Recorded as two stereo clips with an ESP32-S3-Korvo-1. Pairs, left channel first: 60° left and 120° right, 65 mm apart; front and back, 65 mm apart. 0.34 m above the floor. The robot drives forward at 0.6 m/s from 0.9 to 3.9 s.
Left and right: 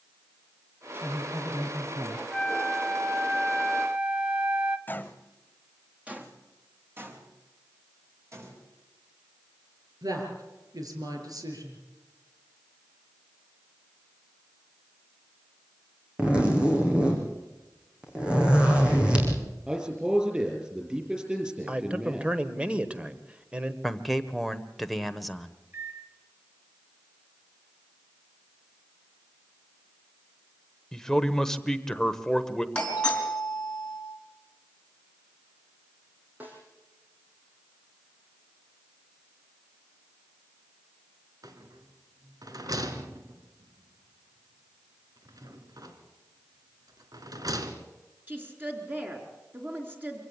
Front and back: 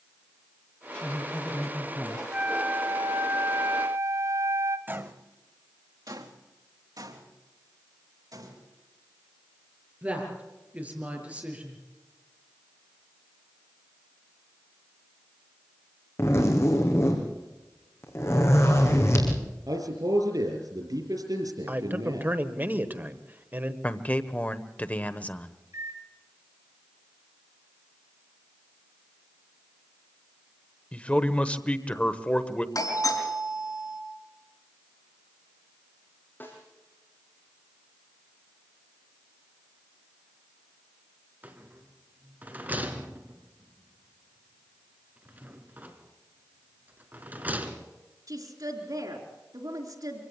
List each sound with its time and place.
0.9 s a woman speaking: 70° right, 2.0 m; by 2.2 s 100° right, 1.9 m
2.3 s a flute: 140° left, 0.9 m; by 4.8 s 165° left, 1.6 m
4.9 s footsteps: 125° left, 1.5 m; by 8.6 s 160° right, 5.5 m
10.0 s a woman speaking: 115° right, 5.5 m
16.2 s a zipper: 45° right, 4 m
19.7 s a man speaking: 165° left, 5 m
21.7 s a man speaking: 170° right, 1.1 m
23.8 s a man speaking: 25° right, 0.9 m
25.7 s a microwave: 165° right, 2.5 m
30.9 s a man speaking: straight ahead, 1.0 m
32.8 s a doorbell: 10° right, 4.5 m
36.4 s a snare drum: 55° right, 4.5 m
41.4 s a rattle: 115° right, 1.8 m
48.3 s a woman speaking: straight behind, 4 m